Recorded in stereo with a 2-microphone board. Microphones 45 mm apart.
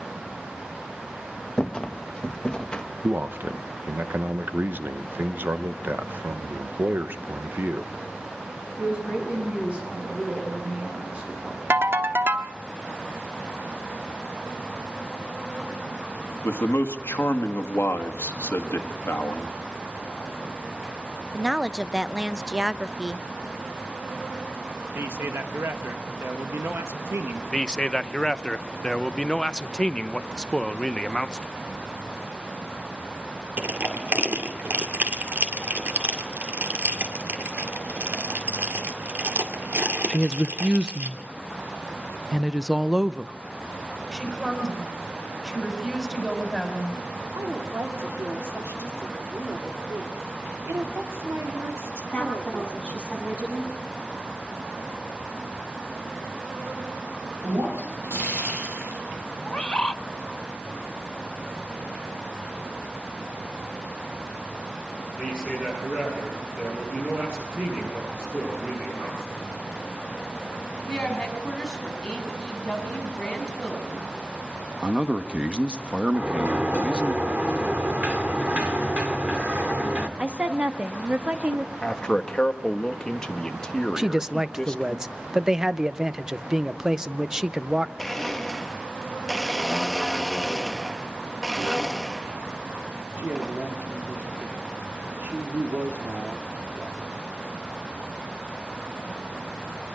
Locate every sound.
1.6 s a rattle: 20° left (ahead or behind), 0.7 m
3.0 s a man speaking: 50° right (ahead or behind), 1.0 m
8.8 s a woman speaking: 30° right (ahead or behind), 9 m
11.7 s a ringtone: 65° right (ahead or behind), 1.1 m
16.4 s a man speaking: 70° left (ahead or behind), 1.8 m
21.3 s a woman speaking: 15° right (ahead or behind), 0.5 m
24.9 s a man speaking: 65° right (ahead or behind), 1.0 m
27.5 s a man speaking: 20° left (ahead or behind), 0.7 m
33.6 s crushing: 45° right (ahead or behind), 2 m
40.1 s a woman speaking: 15° right (ahead or behind), 0.5 m
44.1 s a woman speaking: 15° right (ahead or behind), 6 m
47.4 s a woman speaking: 80° right, 3 m
52.1 s a woman speaking: 25° left (ahead or behind), 8 m
57.4 s breaking glass: 75° right (ahead or behind), 8 m
59.5 s a bird: 25° left (ahead or behind), 0.8 m
65.2 s a man speaking: 30° right (ahead or behind), 9 m
70.8 s a woman speaking: 10° left (ahead or behind), 7 m
74.8 s a man speaking: 25° right (ahead or behind), 1.2 m
76.1 s a sliding door: 35° right (ahead or behind), 2 m
80.2 s a woman speaking: 35° right (ahead or behind), 1.3 m
81.8 s a man speaking: 20° left (ahead or behind), 1.3 m
84.0 s a man speaking: 15° right (ahead or behind), 0.6 m
88.0 s a blender: 5° left (ahead or behind), 1.0 m
93.2 s a man speaking: 45° right (ahead or behind), 2 m